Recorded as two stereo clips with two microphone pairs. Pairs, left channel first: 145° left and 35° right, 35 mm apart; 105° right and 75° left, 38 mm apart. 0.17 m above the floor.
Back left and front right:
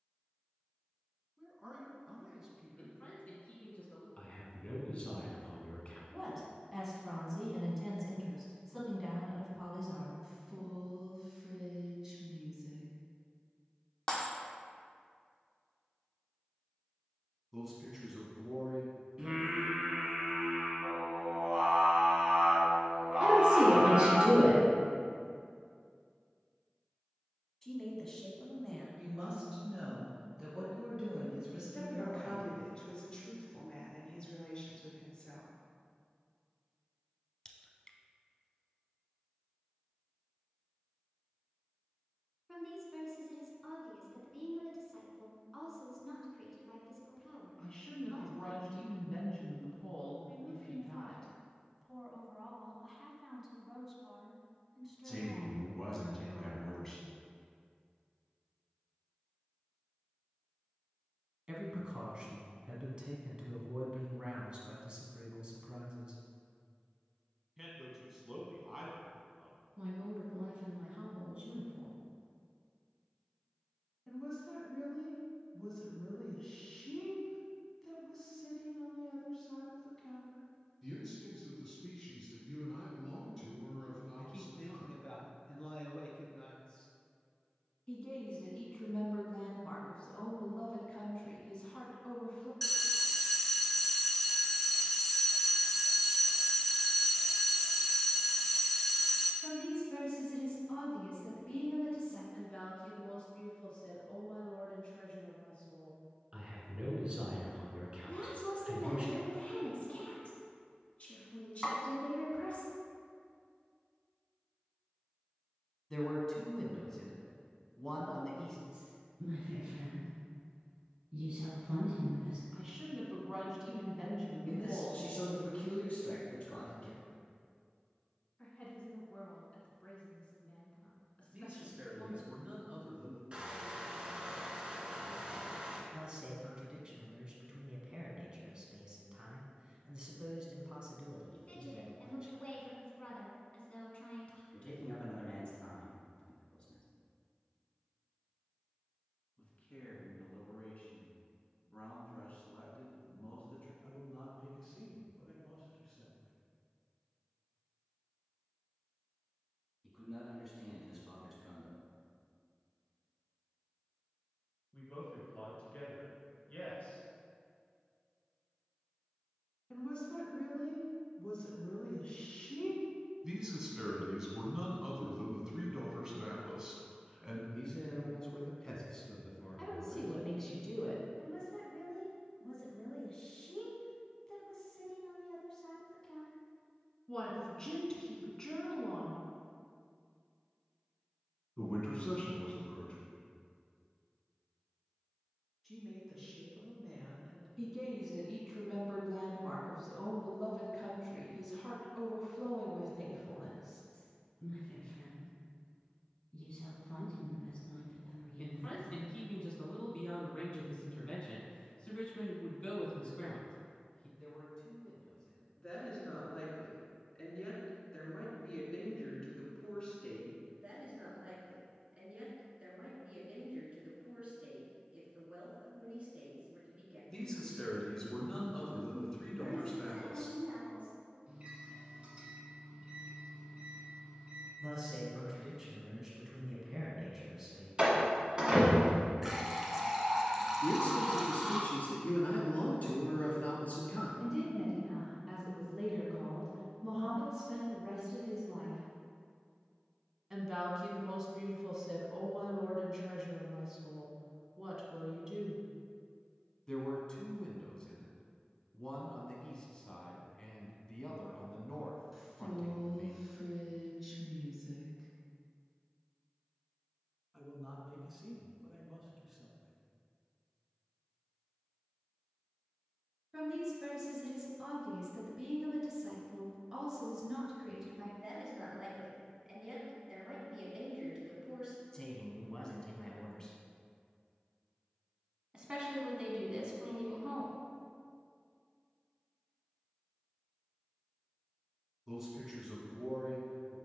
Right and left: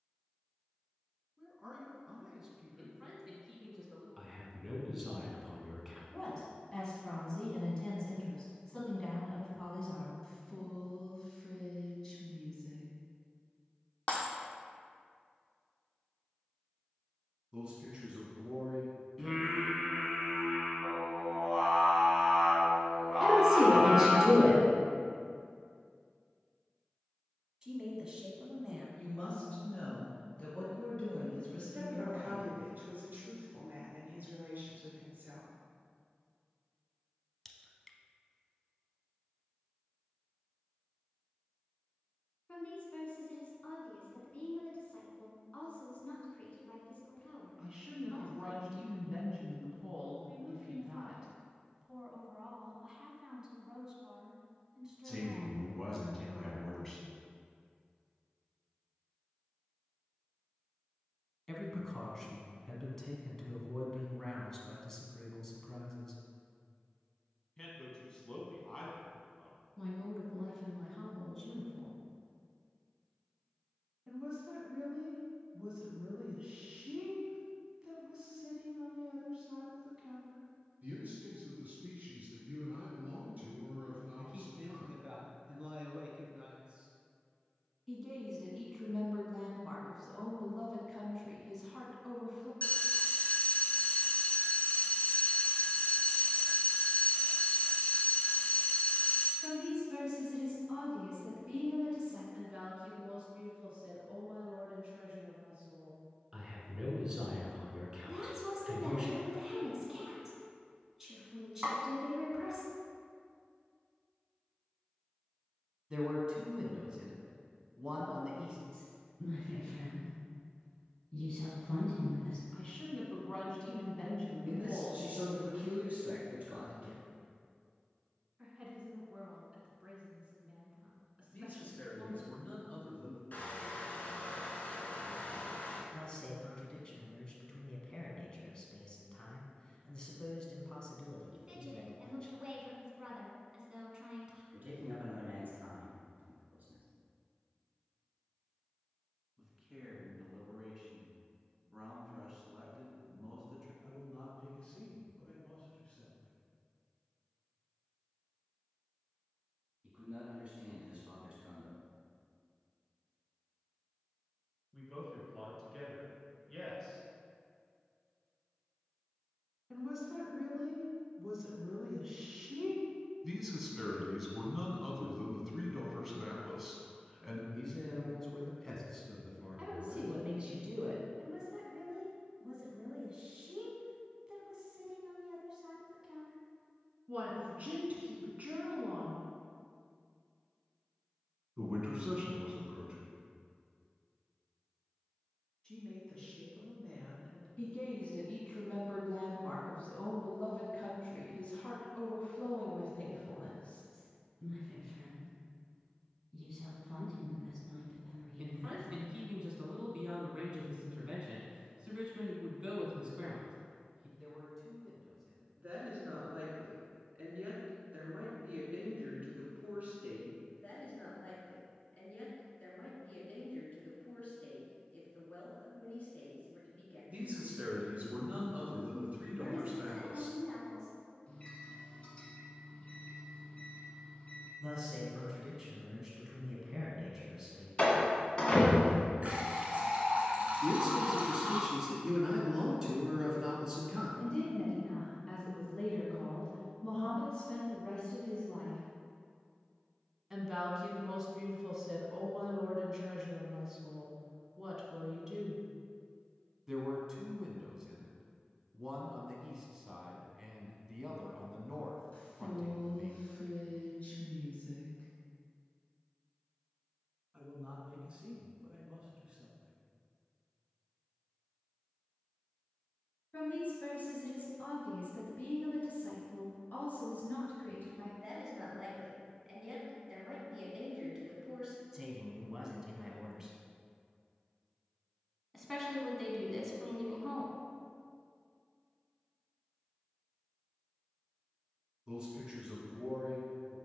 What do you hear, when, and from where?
1.4 s a man speaking: 15° left, 1.2 m
2.8 s a man speaking: 150° left, 1.5 m
4.2 s a man speaking: 160° left, 1.3 m
6.1 s a woman speaking: 120° right, 1.0 m
10.2 s a woman speaking: 80° right, 1.4 m
14.1 s breaking glass: 150° right, 1.1 m
17.5 s a man speaking: 45° left, 1.1 m
19.2 s singing: 20° right, 1.2 m
23.2 s a woman speaking: straight ahead, 1.8 m
27.6 s a woman speaking: 90° left, 1.1 m
29.0 s a woman speaking: 70° right, 1.7 m
31.7 s a woman speaking: 85° left, 2 m
37.5 s a crack: straight behind, 0.5 m
42.5 s a woman speaking: 130° right, 1.5 m
47.6 s a woman speaking: 110° left, 1.4 m
50.3 s a woman speaking: 45° left, 1.0 m
55.0 s a man speaking: 160° right, 1.5 m
61.5 s a man speaking: 45° right, 1.2 m
67.6 s a man speaking: 105° right, 1.2 m
69.8 s a woman speaking: 30° right, 1.4 m
74.1 s a woman speaking: 90° left, 1.2 m
80.8 s a man speaking: 60° left, 1.9 m
84.2 s a man speaking: 115° left, 1.4 m
87.9 s a woman speaking: 170° left, 1.4 m
92.6 s a bell: 130° right, 0.7 m
99.4 s a woman speaking: 135° left, 2.0 m
102.3 s a woman speaking: 120° left, 1.8 m
106.3 s a man speaking: 10° left, 1.7 m
108.1 s a woman speaking: 150° left, 2 m
111.6 s a snare drum: 70° left, 1.3 m
115.9 s a man speaking: 85° left, 1.2 m
118.7 s a woman speaking: 65° right, 1.6 m
122.5 s a woman speaking: 90° right, 1.4 m
124.5 s a man speaking: 105° left, 1.4 m
128.4 s a woman speaking: 120° left, 1.6 m
131.3 s a man speaking: 75° right, 1.9 m
133.3 s crushing: 90° right, 1.0 m
135.9 s a man speaking: 70° right, 1.1 m
141.3 s a woman speaking: 130° left, 1.3 m
144.5 s a man speaking: 100° left, 1.9 m
149.4 s a man speaking: 150° left, 1.7 m
153.8 s a man speaking: 130° right, 1.7 m
159.8 s a man speaking: 50° left, 1.5 m
164.7 s a man speaking: straight behind, 1.9 m
169.7 s a woman speaking: 150° left, 1.2 m
173.2 s a man speaking: 5° right, 1.1 m
177.5 s a man speaking: 170° right, 1.2 m
179.6 s a woman speaking: 75° left, 1.2 m
181.2 s a woman speaking: 115° left, 1.0 m
187.1 s a woman speaking: 75° left, 1.5 m
191.6 s a man speaking: 120° left, 1.6 m
195.6 s a woman speaking: 120° right, 1.5 m
197.6 s a woman speaking: 115° right, 1.4 m
203.9 s a woman speaking: 165° left, 1.2 m
208.4 s a man speaking: 115° left, 1.5 m
214.2 s a man speaking: 175° left, 1.8 m
215.6 s a woman speaking: 90° left, 2 m
220.6 s a woman speaking: 75° right, 2 m
227.1 s a man speaking: 75° left, 1.7 m
229.4 s a woman speaking: 35° right, 2 m
231.3 s a microwave: 70° right, 1.4 m
234.6 s a man speaking: 20° left, 1.2 m
237.8 s a door slam: 75° right, 1.4 m
239.2 s a running tap: 40° left, 1.1 m
240.6 s a man speaking: 145° left, 1.7 m
244.2 s a woman speaking: 105° right, 1.4 m
250.3 s a woman speaking: 15° left, 1.2 m
256.7 s a man speaking: 135° left, 1.0 m
262.1 s a woman speaking: 120° right, 1.9 m
267.3 s a man speaking: 40° left, 1.4 m
273.3 s a woman speaking: 105° right, 2 m
278.2 s a woman speaking: 15° left, 1.8 m
281.9 s a man speaking: 130° left, 1.1 m
285.5 s a woman speaking: 25° right, 1.2 m
292.1 s a man speaking: 30° left, 1.9 m